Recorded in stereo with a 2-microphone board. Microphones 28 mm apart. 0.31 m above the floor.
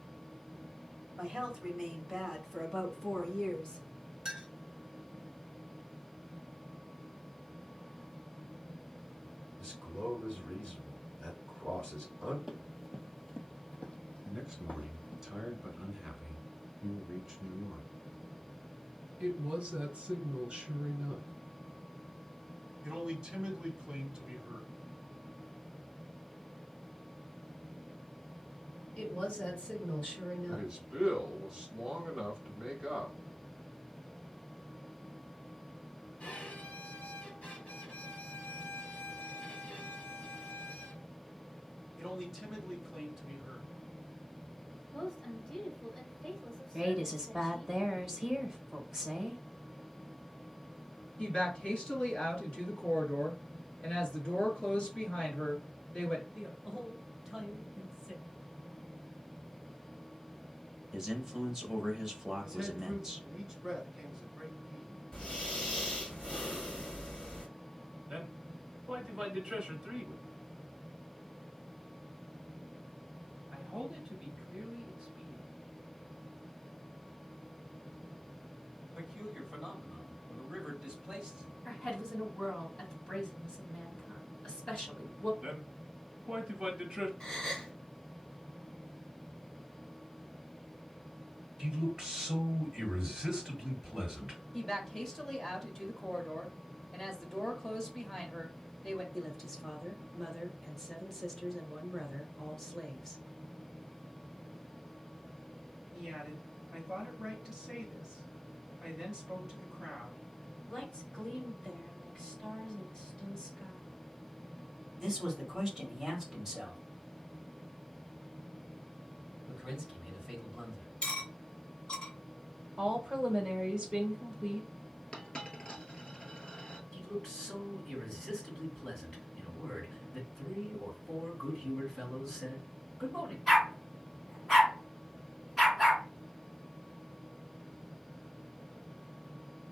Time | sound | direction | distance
1.1 | a woman speaking | 30° right (ahead or behind) | 1.3 m
4.2 | a clink | 20° right (ahead or behind) | 1.0 m
9.6 | a man speaking | 25° left (ahead or behind) | 2 m
12.5 | running footsteps | 10° right (ahead or behind) | 0.7 m
14.2 | a man speaking | 15° right (ahead or behind) | 1.1 m
19.2 | a woman speaking | 40° right (ahead or behind) | 1.5 m
22.8 | a man speaking | 10° right (ahead or behind) | 1.4 m
29.0 | a woman speaking | 45° left (ahead or behind) | 2 m
30.5 | a man speaking | 5° right (ahead or behind) | 1.1 m
36.2 | a violin | 65° left (ahead or behind) | 1.1 m
42.0 | a man speaking | centre (ahead or behind) | 1.5 m
44.9 | a woman speaking | 15° left (ahead or behind) | 1.0 m
46.7 | a woman speaking | 20° right (ahead or behind) | 1.1 m
51.2 | a woman speaking | 45° left (ahead or behind) | 1.9 m
56.3 | a man speaking | 15° right (ahead or behind) | 1.2 m
60.9 | a man speaking | 15° right (ahead or behind) | 1.0 m
62.4 | a man speaking | 20° right (ahead or behind) | 1.3 m
65.1 | breathing | 40° left (ahead or behind) | 2 m
68.1 | a man speaking | 25° right (ahead or behind) | 1.4 m
73.5 | a man speaking | 30° right (ahead or behind) | 1.1 m
79.0 | a man speaking | 20° right (ahead or behind) | 1.6 m
81.7 | a woman speaking | 35° left (ahead or behind) | 1.8 m
85.4 | a man speaking | 30° right (ahead or behind) | 1.2 m
87.2 | a gasp | 30° left (ahead or behind) | 0.9 m
91.6 | a man speaking | 15° right (ahead or behind) | 1.8 m
94.5 | a woman speaking | 20° left (ahead or behind) | 0.9 m
99.1 | a woman speaking | 10° left (ahead or behind) | 0.9 m
105.9 | a woman speaking | 5° right (ahead or behind) | 1.2 m
110.7 | a woman speaking | 30° left (ahead or behind) | 1.6 m
115.0 | a man speaking | 5° right (ahead or behind) | 1.5 m
119.5 | a man speaking | 10° right (ahead or behind) | 1.5 m
121.0 | cutlery clinking | 40° left (ahead or behind) | 1.6 m
122.8 | a woman speaking | 20° right (ahead or behind) | 0.9 m
125.1 | a dropped coin | 35° left (ahead or behind) | 1.1 m
126.9 | a man speaking | 25° left (ahead or behind) | 1.9 m
133.5 | a dog barking | 10° left (ahead or behind) | 1.4 m